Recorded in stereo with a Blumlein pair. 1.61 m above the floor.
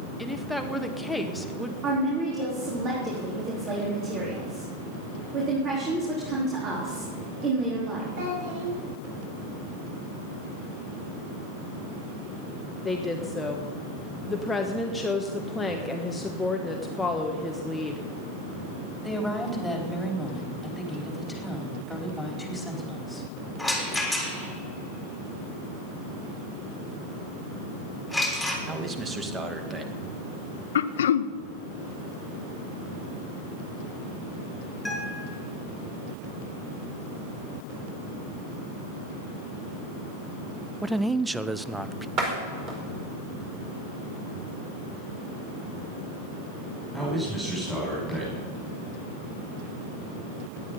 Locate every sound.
0.2 s a woman speaking: 5° left, 1.6 m
1.8 s a woman speaking: 30° right, 4 m
8.2 s a child speaking: 45° right, 3.5 m
12.8 s a woman speaking: 10° left, 1.2 m
19.0 s a woman speaking: 5° left, 4 m
23.6 s a rattle: straight ahead, 4 m
28.7 s a man speaking: 15° right, 2 m
30.8 s throat clearing: 60° left, 0.7 m
34.9 s a guitar: straight ahead, 5.5 m
40.8 s a man speaking: 5° right, 0.6 m
42.2 s a door slam: 35° right, 5 m
46.9 s a man speaking: 5° right, 5.5 m